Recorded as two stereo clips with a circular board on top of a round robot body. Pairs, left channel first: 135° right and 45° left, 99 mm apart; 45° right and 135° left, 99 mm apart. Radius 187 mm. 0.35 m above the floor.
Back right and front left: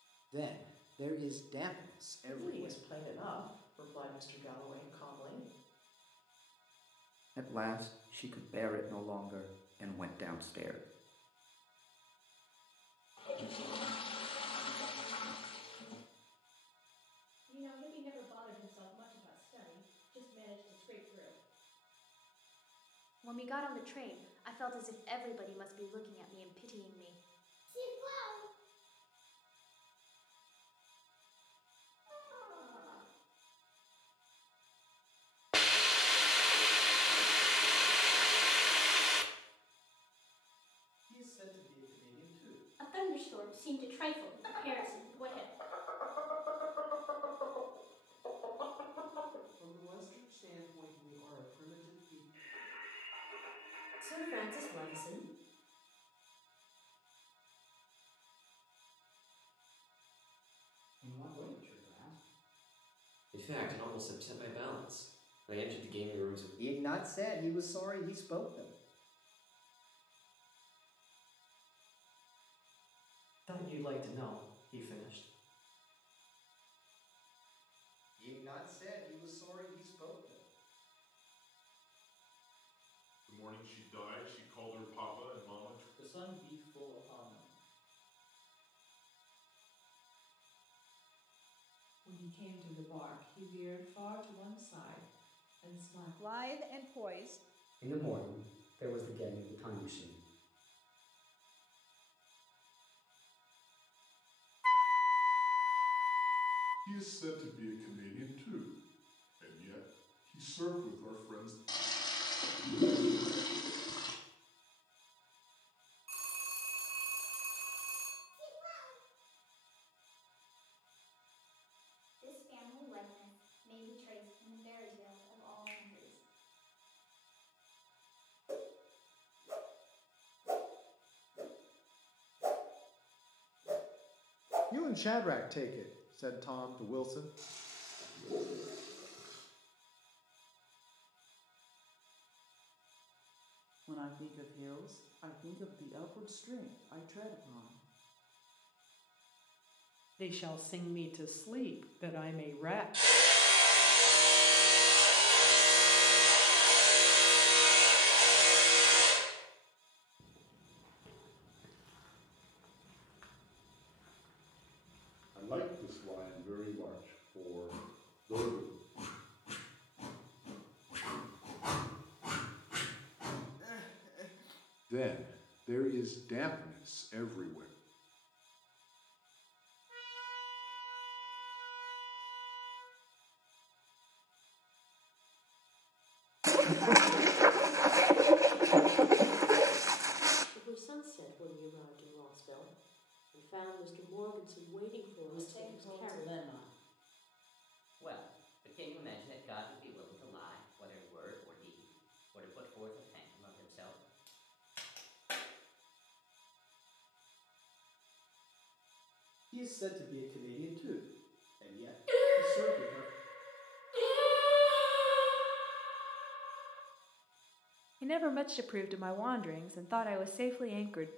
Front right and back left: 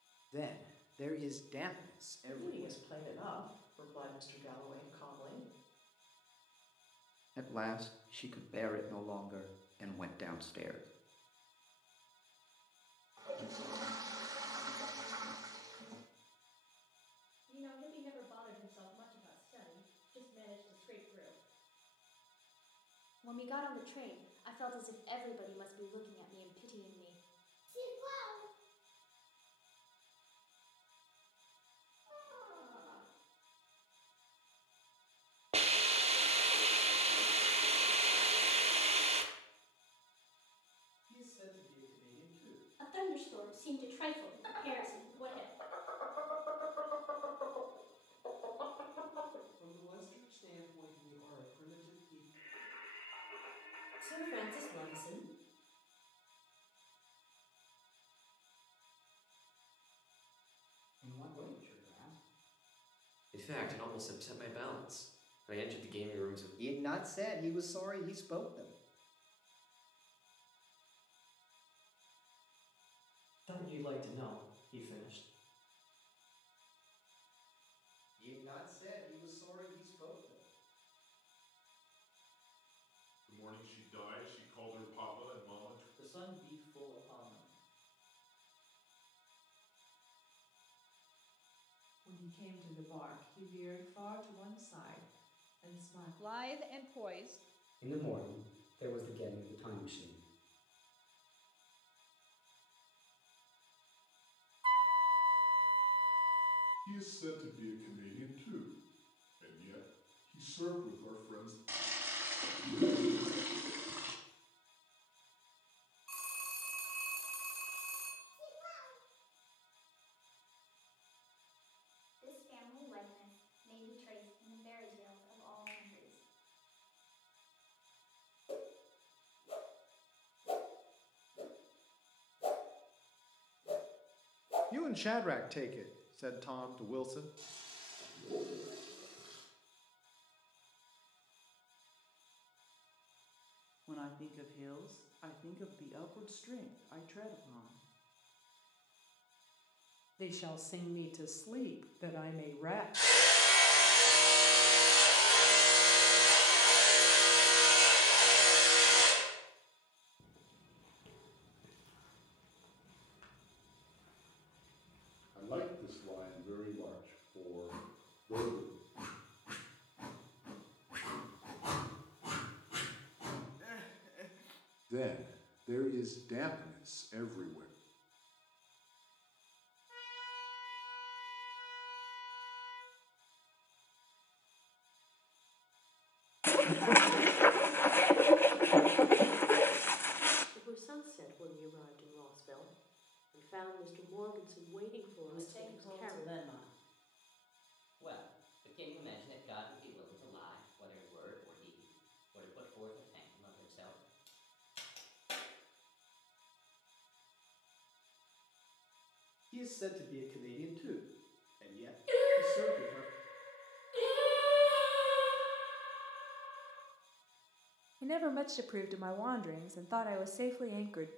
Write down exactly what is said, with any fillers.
Then there is dampness everywhere. "Eating is plain enough," replied Mister Galloway calmly. At last she could bear it no longer and went downstairs. You know, Libby never bothered himself much about study, just managed to scrape through. When we got on the train, I felt as if everybody must be looking at me and pitying me. He is said to be a Canadian too. A thunderstorm seemed a trifle in comparison. Go ahead. From the Western standpoint, we are a primitive people. Sir Francis Levison. In what way, Richard asked? In fact, it almost upset my balance. I entered the gaming rooms with... He had not said he was sorry he spoke them. Thought you'd like to know, he finished. He had not said he was sorry he spoke them. The morning she died, she called her papa and mama. The sun beat full upon them. When he came to the bark, he veered far to one side and smiled. Lithe and poised. In the morning, there was the getting of the time machine. He is said to be a Canadian too, and yet he served with our friends. This family likeness may be traced in the fairy tales of all countries. "You and Shadrach take it," said Tom to Wilson. "When I think of hills, I think of the upward strength I tread upon. They shall sing me to sleep, that I may rest. I like this line very much for Burger. Then there is dampness everywhere. It was sunset when we arrived in Rossville and found Mister Morganson waiting for us in his carriage. Well, the king imagined that God would be willing to lie, whether in word or deed, or to put forth a phantom of himself. He is said to be a Canadian too, and yet he served with her. He never much approved of my wanderings and thought I was safely anchored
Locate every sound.
0.3 s a man speaking: 10° left, 1.3 m; by 2.7 s 105° left, 1.4 m
2.3 s a woman speaking: 90° right, 2.5 m
7.4 s a man speaking: 20° left, 1.3 m
13.2 s a toilet flushing: 170° right, 0.6 m
17.5 s a woman speaking: 25° left, 1.9 m
23.2 s a woman speaking: 55° right, 1.5 m
27.7 s a child speaking: 85° left, 2.5 m
32.1 s a squeak: 95° left, 1.3 m
35.5 s a hiss: 130° left, 0.8 m
41.1 s a man speaking: 60° right, 4 m
42.8 s a woman speaking: 65° right, 3.5 m
44.4 s laughter: 85° right, 3 m
49.6 s a woman speaking: 20° right, 1.9 m
52.3 s singing: 15° left, 3.5 m
54.0 s a woman speaking: 20° right, 3 m
61.0 s a man speaking: 40° left, 3.5 m
63.3 s a man speaking: 45° left, 1.8 m
66.6 s a man speaking: 130° right, 1.4 m
73.5 s a man speaking: 65° right, 3 m
78.2 s a man speaking: 55° right, 4 m
83.3 s a man speaking: 60° right, 4 m
86.0 s a man speaking: 100° right, 2.5 m
92.0 s a woman speaking: 105° right, 2.5 m
96.2 s a woman speaking: 70° left, 0.9 m
97.8 s a man speaking: 20° right, 3 m
104.6 s a flute: 140° left, 0.6 m
106.9 s a man speaking: 50° right, 4 m
111.7 s a toilet flushing: 160° right, 1.5 m
116.1 s a phone ringing: 40° left, 4 m
118.3 s a child speaking: 15° left, 3 m
122.2 s a woman speaking: 30° left, 4 m
125.7 s a finger snap: 15° left, 2 m
128.5 s a whoosh: 20° right, 1.3 m
134.7 s a man speaking: 135° right, 0.9 m
137.4 s a toilet flushing: 100° left, 2.5 m
143.9 s a woman speaking: 30° left, 1.0 m
150.2 s a woman speaking: 70° right, 1.2 m
152.9 s hammering: 10° left, 3.5 m
160.2 s footsteps: 15° left, 0.6 m; by 166.3 s 60° right, 4 m
165.3 s a man speaking: 25° right, 2 m
167.7 s a whoosh: 120° right, 1.0 m
171.0 s a whoosh: 55° right, 4 m
173.6 s crying: 115° right, 1.3 m
174.9 s a man speaking: 160° left, 1.1 m
179.9 s a trumpet: 20° left, 3.5 m
186.4 s dishes clattering: 10° left, 0.6 m
190.6 s a woman speaking: 120° right, 1.6 m
195.3 s a woman speaking: 115° right, 2.5 m
198.0 s a man speaking: 65° right, 2.5 m
204.3 s a crack: 65° right, 2.5 m
209.5 s a man speaking: 35° left, 1.5 m
212.1 s singing: 55° right, 4.5 m
218.0 s a woman speaking: 115° left, 0.9 m